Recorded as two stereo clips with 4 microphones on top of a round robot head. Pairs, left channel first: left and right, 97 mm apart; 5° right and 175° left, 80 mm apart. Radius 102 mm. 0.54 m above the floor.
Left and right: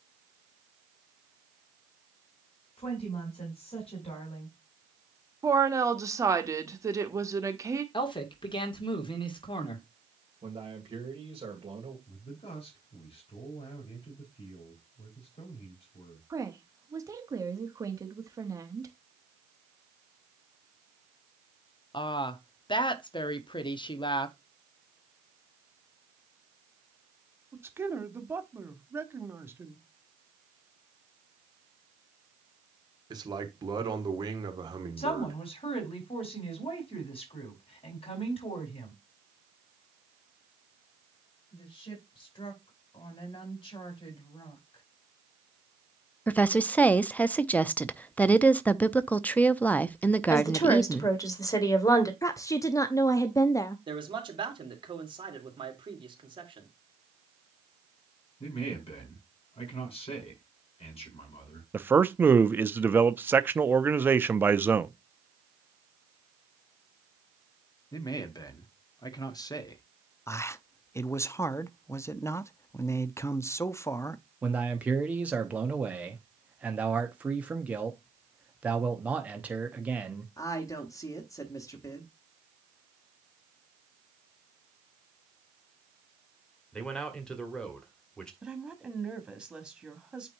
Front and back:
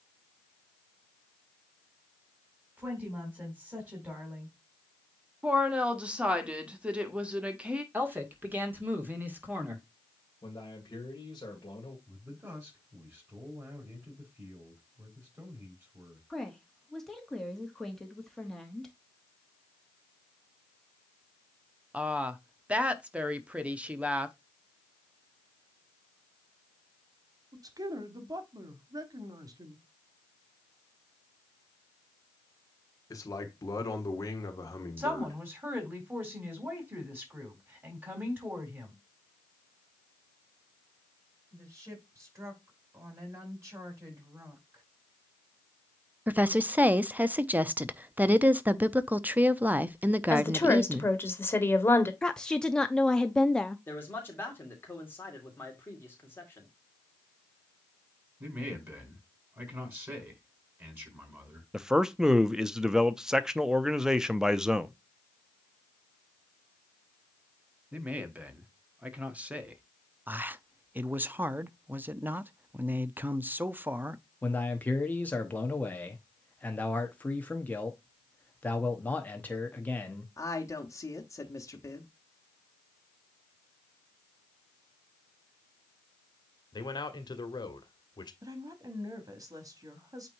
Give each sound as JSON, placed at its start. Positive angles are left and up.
{"t": 2.8, "sound": "a woman speaking", "azimuth_deg": 105, "distance_m": 3.5}
{"t": 5.4, "sound": "a woman speaking", "azimuth_deg": -120, "distance_m": 1.4}
{"t": 7.9, "sound": "a man speaking", "azimuth_deg": 110, "distance_m": 2.0}
{"t": 10.4, "sound": "a man speaking", "azimuth_deg": -55, "distance_m": 2.0}
{"t": 12.1, "sound": "a man speaking", "azimuth_deg": 110, "distance_m": 4.5}
{"t": 16.3, "sound": "a woman speaking", "azimuth_deg": -90, "distance_m": 1.3}
{"t": 21.9, "sound": "a woman speaking", "azimuth_deg": 105, "distance_m": 0.9}
{"t": 27.5, "sound": "a man speaking", "azimuth_deg": -155, "distance_m": 1.3}
{"t": 33.1, "sound": "a man speaking", "azimuth_deg": -50, "distance_m": 1.4}
{"t": 35.0, "sound": "a woman speaking", "azimuth_deg": 110, "distance_m": 4.0}
{"t": 41.5, "sound": "a woman speaking", "azimuth_deg": 125, "distance_m": 4.5}
{"t": 46.3, "sound": "a woman speaking", "azimuth_deg": 140, "distance_m": 0.6}
{"t": 50.3, "sound": "a woman speaking", "azimuth_deg": 45, "distance_m": 1.7}
{"t": 52.2, "sound": "a woman speaking", "azimuth_deg": 70, "distance_m": 0.7}
{"t": 53.9, "sound": "a man speaking", "azimuth_deg": -65, "distance_m": 2.5}
{"t": 58.4, "sound": "a man speaking", "azimuth_deg": 110, "distance_m": 4.5}
{"t": 61.7, "sound": "a man speaking", "azimuth_deg": -120, "distance_m": 0.6}
{"t": 67.9, "sound": "a man speaking", "azimuth_deg": 110, "distance_m": 1.4}
{"t": 70.3, "sound": "a man speaking", "azimuth_deg": 125, "distance_m": 0.7}
{"t": 74.4, "sound": "a man speaking", "azimuth_deg": -40, "distance_m": 1.0}
{"t": 80.4, "sound": "a woman speaking", "azimuth_deg": 40, "distance_m": 1.3}
{"t": 86.7, "sound": "a man speaking", "azimuth_deg": 5, "distance_m": 1.6}
{"t": 88.4, "sound": "a woman speaking", "azimuth_deg": -175, "distance_m": 1.7}